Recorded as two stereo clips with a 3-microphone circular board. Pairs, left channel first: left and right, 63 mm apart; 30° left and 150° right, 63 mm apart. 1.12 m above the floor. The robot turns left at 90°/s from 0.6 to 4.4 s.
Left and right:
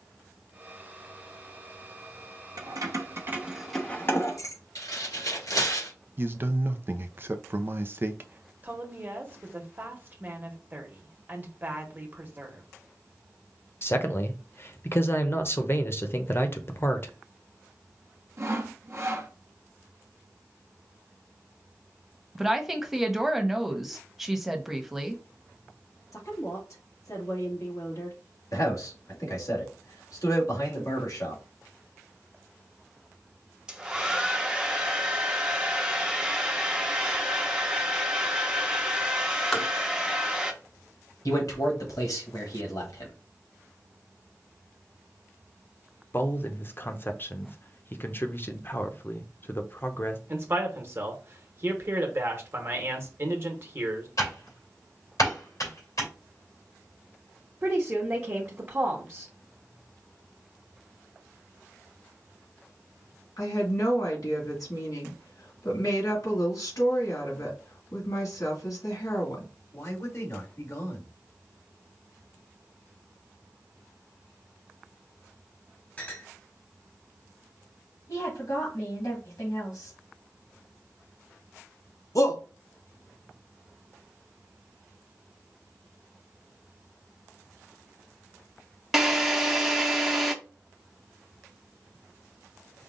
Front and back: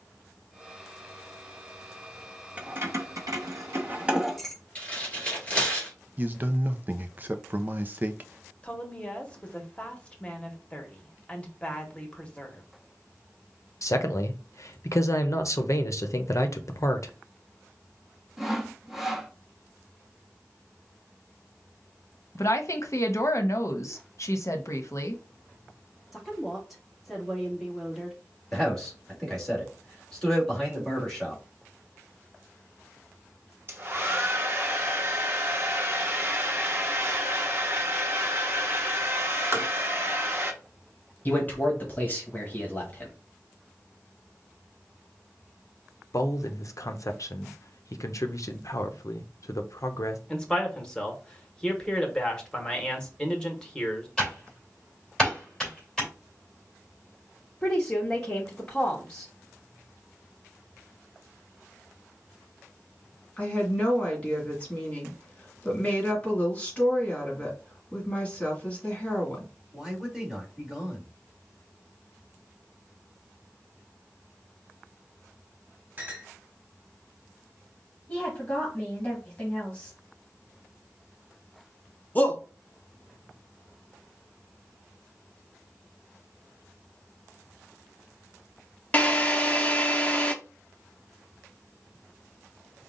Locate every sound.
2.6 s keys jangling: 80° right, 0.9 m; by 4.6 s 115° left, 0.9 m
4.8 s tearing paper: 100° left, 3 m
6.2 s a man speaking: 110° right, 0.6 m
8.6 s a woman speaking: 35° right, 1.3 m
13.8 s a man speaking: 50° left, 0.8 m
18.4 s sawing: 65° right, 1.1 m
22.4 s a woman speaking: 5° right, 0.9 m
26.1 s a woman speaking: 120° left, 1.8 m
28.5 s a man speaking: 115° left, 2 m
33.7 s a hair dryer: 160° right, 0.8 m
39.5 s tapping: 165° left, 1.1 m
41.2 s a man speaking: 85° left, 1.4 m
46.1 s a man speaking: 45° left, 0.7 m
50.3 s a man speaking: 45° right, 1.3 m
54.2 s typing on a keyboard: 110° left, 2.5 m
57.6 s a woman speaking: 35° right, 1.0 m
63.4 s a woman speaking: 100° left, 2.5 m
69.7 s a man speaking: 130° left, 2 m
76.0 s a clink: 155° left, 1.6 m
78.1 s a woman speaking: 95° left, 1.7 m
82.2 s a shout: 90° left, 0.8 m
88.9 s a drill: 15° right, 0.7 m